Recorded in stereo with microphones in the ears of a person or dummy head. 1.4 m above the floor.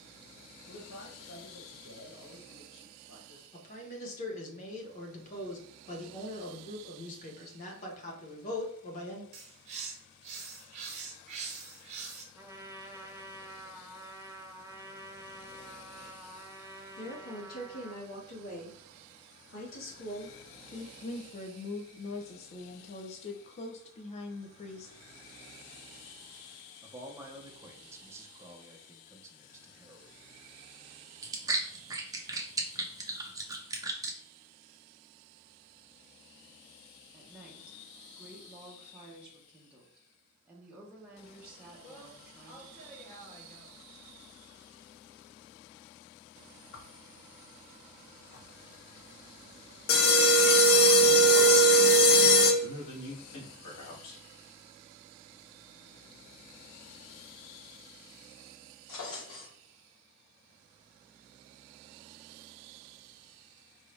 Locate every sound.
0.7 s a man speaking: 70° left (ahead or behind), 1.2 m
3.5 s a man speaking: 40° left (ahead or behind), 1.4 m
9.3 s a bird: 40° right (ahead or behind), 1.0 m
12.3 s a trumpet: 15° right (ahead or behind), 0.7 m
17.0 s a woman speaking: 85° left, 2 m
21.0 s a woman speaking: 35° left (ahead or behind), 0.6 m
26.8 s a man speaking: 15° right (ahead or behind), 0.7 m
31.2 s chewing: 15° right (ahead or behind), 0.5 m
37.1 s a woman speaking: 10° right (ahead or behind), 0.9 m
41.8 s a woman speaking: 10° left (ahead or behind), 1.3 m
46.7 s a whoosh: 60° left (ahead or behind), 0.8 m
49.9 s an alarm: 55° left (ahead or behind), 0.9 m
52.6 s a man speaking: 75° left (ahead or behind), 2 m
58.9 s a drawer: 75° left (ahead or behind), 2 m